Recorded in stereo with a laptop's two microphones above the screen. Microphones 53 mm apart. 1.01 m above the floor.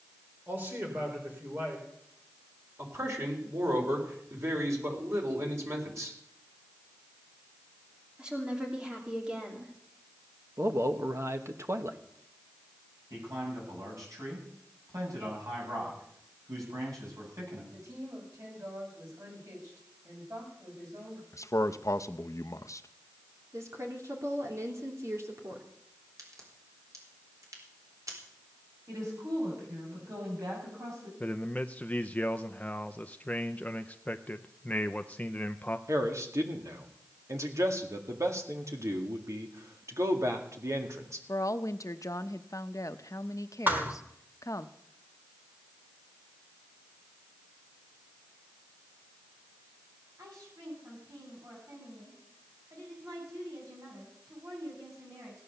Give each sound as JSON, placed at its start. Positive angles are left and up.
{"t": 0.5, "sound": "a man speaking", "side_deg": -35, "distance_m": 3.5}
{"t": 2.8, "sound": "a man speaking", "side_deg": -60, "distance_m": 4.0}
{"t": 8.2, "sound": "a woman speaking", "side_deg": -15, "distance_m": 2.5}
{"t": 10.6, "sound": "a man speaking", "side_deg": -50, "distance_m": 1.3}
{"t": 13.1, "sound": "a man speaking", "side_deg": -80, "distance_m": 8.5}
{"t": 17.7, "sound": "a woman speaking", "side_deg": -65, "distance_m": 7.5}
{"t": 21.3, "sound": "a man speaking", "side_deg": 65, "distance_m": 0.6}
{"t": 23.5, "sound": "a woman speaking", "side_deg": -55, "distance_m": 2.5}
{"t": 26.2, "sound": "a crack", "side_deg": -75, "distance_m": 4.0}
{"t": 28.9, "sound": "a woman speaking", "side_deg": -70, "distance_m": 7.0}
{"t": 31.2, "sound": "a man speaking", "side_deg": 25, "distance_m": 0.6}
{"t": 35.9, "sound": "a man speaking", "side_deg": -60, "distance_m": 2.0}
{"t": 41.3, "sound": "a woman speaking", "side_deg": 70, "distance_m": 0.8}
{"t": 43.7, "sound": "a thud", "side_deg": -35, "distance_m": 1.4}
{"t": 50.2, "sound": "a woman speaking", "side_deg": -85, "distance_m": 9.0}